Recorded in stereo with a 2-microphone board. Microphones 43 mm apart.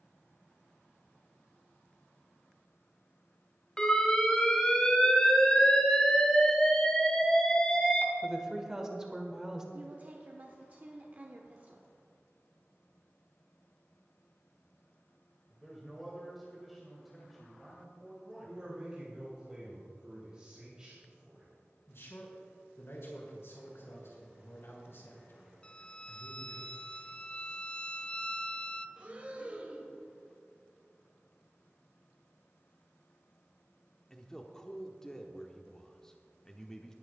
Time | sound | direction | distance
3.8 | an alarm | 15° left (ahead or behind) | 2 m
8.2 | a woman speaking | 10° right (ahead or behind) | 1.7 m
9.7 | a woman speaking | 40° right (ahead or behind) | 1.0 m
15.5 | a man speaking | centre (ahead or behind) | 1.9 m
18.4 | a man speaking | 20° right (ahead or behind) | 3 m
21.9 | a man speaking | 75° left (ahead or behind) | 4 m
25.6 | a violin | 20° left (ahead or behind) | 0.5 m
29.0 | breathing | 30° right (ahead or behind) | 1.5 m
34.1 | a man speaking | 15° left (ahead or behind) | 1.0 m